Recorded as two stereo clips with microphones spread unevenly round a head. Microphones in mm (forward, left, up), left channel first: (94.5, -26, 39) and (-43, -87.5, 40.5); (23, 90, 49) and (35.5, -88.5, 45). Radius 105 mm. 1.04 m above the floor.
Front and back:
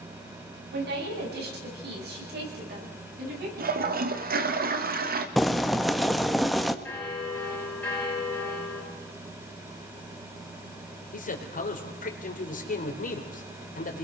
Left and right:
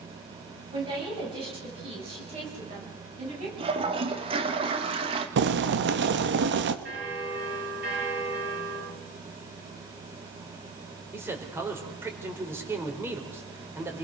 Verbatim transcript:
When Diana dished the peas, she tasted them, and it really... He said the colors were pricked into the skin with needles, and that the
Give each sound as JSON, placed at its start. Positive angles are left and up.
{"t": 0.7, "sound": "a woman speaking", "azimuth_deg": -155, "distance_m": 8.0}
{"t": 3.6, "sound": "a toilet flushing", "azimuth_deg": -145, "distance_m": 1.7}
{"t": 5.4, "sound": "boiling", "azimuth_deg": -65, "distance_m": 1.4}
{"t": 6.8, "sound": "a bell", "azimuth_deg": -55, "distance_m": 8.0}
{"t": 11.1, "sound": "a man speaking", "azimuth_deg": -10, "distance_m": 4.0}